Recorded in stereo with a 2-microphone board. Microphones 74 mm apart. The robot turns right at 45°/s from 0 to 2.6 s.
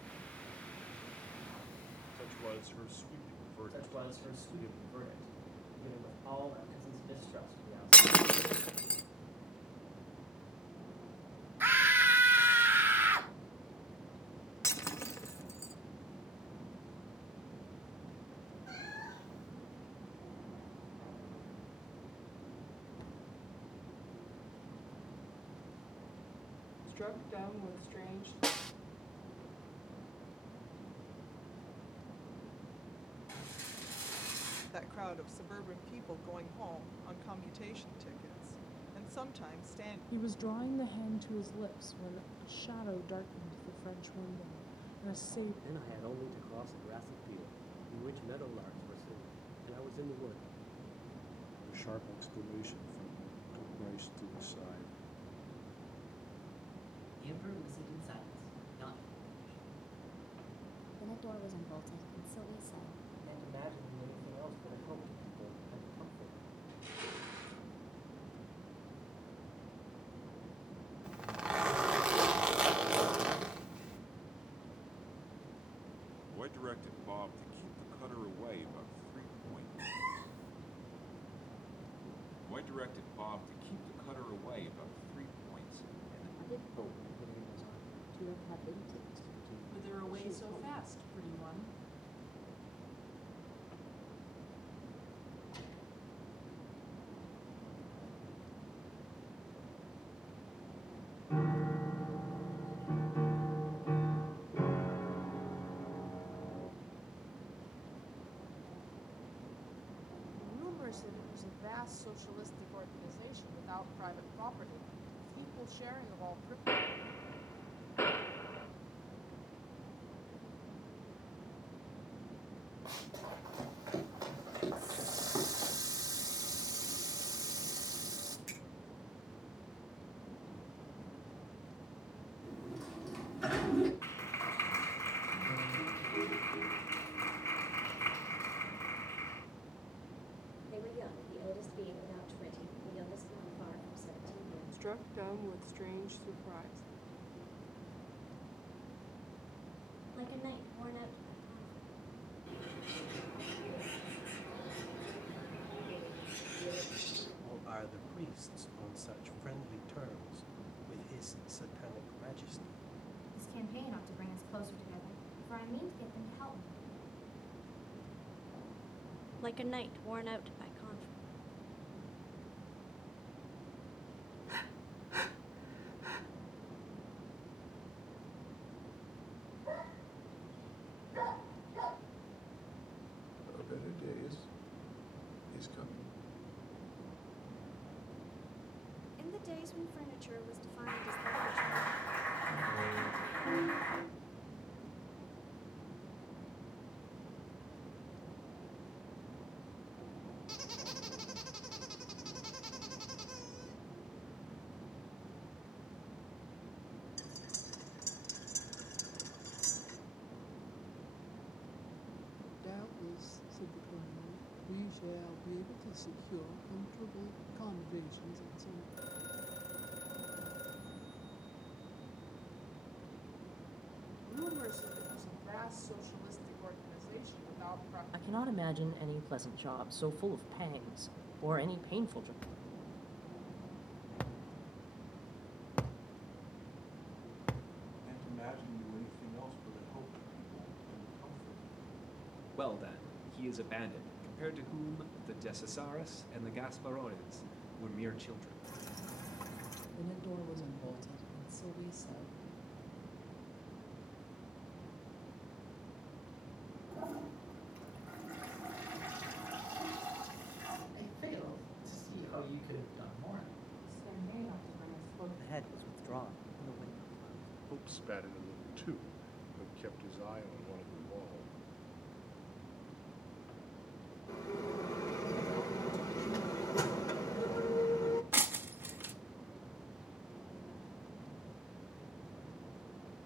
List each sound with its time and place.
2.1 s a man speaking: 15° left (ahead or behind), 1.5 m; by 4.7 s 35° left (ahead or behind), 1.5 m
3.7 s a man speaking: 40° right (ahead or behind), 4.5 m
7.9 s breaking glass: 15° left (ahead or behind), 0.5 m
11.6 s a scream: 30° right (ahead or behind), 1.2 m
14.6 s breaking glass: 40° left (ahead or behind), 0.8 m
18.7 s a cat meowing: 50° left (ahead or behind), 4 m
23.0 s a cupboard door: 65° left (ahead or behind), 0.9 m
26.9 s a woman speaking: 25° left (ahead or behind), 3.5 m
28.4 s a snare drum: 10° left (ahead or behind), 0.6 m
33.3 s dishes clattering: 30° left (ahead or behind), 6.5 m
34.7 s a woman speaking: 5° right (ahead or behind), 0.8 m
40.1 s a woman speaking: 70° left (ahead or behind), 0.5 m
45.6 s a man speaking: 50° right (ahead or behind), 0.6 m
51.7 s a man speaking: 40° left (ahead or behind), 0.6 m
57.2 s a man speaking: 5° left (ahead or behind), 7 m
61.0 s a woman speaking: 70° left (ahead or behind), 1.0 m
63.3 s a man speaking: 70° right (ahead or behind), 1.5 m
66.7 s crushing: 30° right (ahead or behind), 6.5 m
71.0 s a zipper: 15° right (ahead or behind), 1.3 m
76.3 s a man speaking: 30° right (ahead or behind), 0.6 m
79.8 s a cat meowing: 30° right (ahead or behind), 0.7 m
82.5 s a man speaking: 25° left (ahead or behind), 1.3 m
86.4 s a man speaking: 75° left (ahead or behind), 1.5 m
89.7 s a woman speaking: centre (ahead or behind), 3.5 m
95.5 s a gunshot: 70° left (ahead or behind), 3.5 m
101.3 s a piano: 35° left (ahead or behind), 1.1 m
110.4 s a woman speaking: 55° right (ahead or behind), 0.8 m
116.7 s a gunshot: 40° left (ahead or behind), 2 m
122.8 s running footsteps: 55° right (ahead or behind), 6.5 m; by 125.8 s 45° right (ahead or behind), 9 m
124.8 s a running tap: 55° right (ahead or behind), 1.4 m
128.5 s a finger snap: centre (ahead or behind), 9 m
132.4 s a sliding door: 5° left (ahead or behind), 2 m
134.0 s a clap: 45° left (ahead or behind), 2.5 m
140.7 s a woman speaking: 10° left (ahead or behind), 9.5 m
144.7 s a woman speaking: 35° right (ahead or behind), 0.8 m
150.2 s a woman speaking: 40° right (ahead or behind), 6 m
152.5 s a bird: 25° left (ahead or behind), 7.5 m
157.4 s a man speaking: 5° right (ahead or behind), 1.0 m
163.3 s a woman speaking: 35° left (ahead or behind), 5.5 m
169.4 s a woman speaking: 10° left (ahead or behind), 0.7 m
174.5 s breathing: 35° right (ahead or behind), 1.3 m
179.7 s a dog barking: 30° right (ahead or behind), 9.5 m
183.5 s a man speaking: 85° left, 1.9 m
189.2 s a woman speaking: 5° left (ahead or behind), 1.5 m
190.9 s a clap: 20° left (ahead or behind), 6.5 m
200.5 s a squeak: 10° right (ahead or behind), 1.8 m
207.2 s cutlery clinking: 40° left (ahead or behind), 2 m
212.6 s a woman speaking: 50° left (ahead or behind), 0.5 m
218.9 s a phone ringing: 55° left (ahead or behind), 1.5 m
224.2 s a woman speaking: 45° right (ahead or behind), 1.8 m
228.1 s a woman speaking: 70° right (ahead or behind), 0.7 m
232.4 s a thud: 20° left (ahead or behind), 0.6 m
238.1 s a man speaking: 10° right (ahead or behind), 6.5 m
242.6 s a man speaking: centre (ahead or behind), 1.0 m
248.6 s dripping: 55° left (ahead or behind), 1.3 m
250.0 s a woman speaking: 60° left (ahead or behind), 2.5 m
256.9 s a toilet flushing: 25° right (ahead or behind), 3.5 m
260.9 s a man speaking: 55° right (ahead or behind), 8.5 m
263.8 s a woman speaking: 55° right (ahead or behind), 3 m
265.4 s a man speaking: 30° left (ahead or behind), 0.7 m
267.7 s a man speaking: 15° right (ahead or behind), 0.7 m
274.3 s a bell: 50° left (ahead or behind), 1.2 m
278.3 s breaking glass: 30° right (ahead or behind), 0.8 m